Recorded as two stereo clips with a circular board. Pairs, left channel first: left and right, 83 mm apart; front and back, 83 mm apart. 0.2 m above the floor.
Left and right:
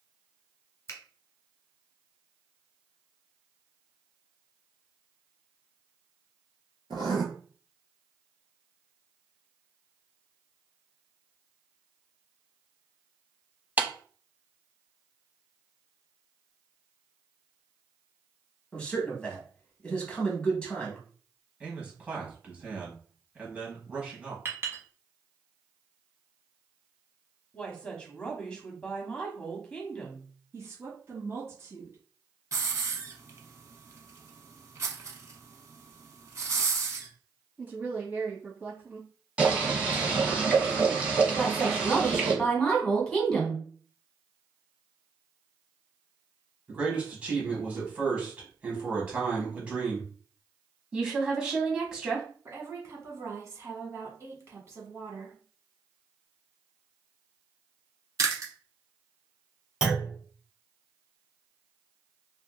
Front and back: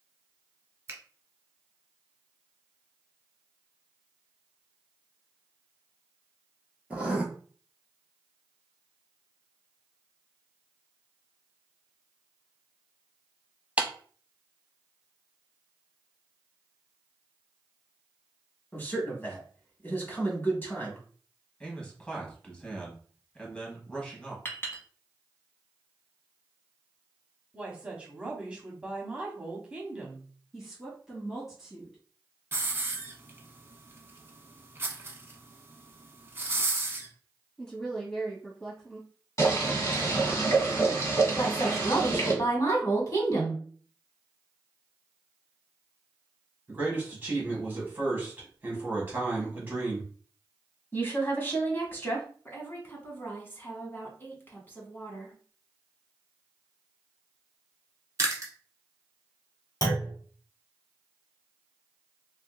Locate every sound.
0.9 s a finger snap: 130° left, 1.1 m
6.9 s writing: 105° right, 1.0 m
13.8 s a clap: 130° right, 0.8 m
18.7 s a man speaking: 30° left, 1.1 m
21.6 s a man speaking: 55° right, 1.1 m
24.4 s a clink: 50° right, 1.1 m
27.5 s a woman speaking: 140° left, 1.0 m
30.5 s a woman speaking: 95° right, 1.4 m
32.5 s a hiss: 130° right, 0.7 m
37.6 s a woman speaking: 70° right, 1.0 m
39.4 s boiling: 25° right, 1.7 m
41.3 s a woman speaking: 10° left, 1.6 m
46.7 s a man speaking: 145° right, 1.6 m
50.9 s a woman speaking: 20° right, 1.2 m
52.5 s a woman speaking: 55° right, 1.4 m
58.2 s chewing: 135° right, 0.9 m
59.8 s a clunk: 10° right, 1.4 m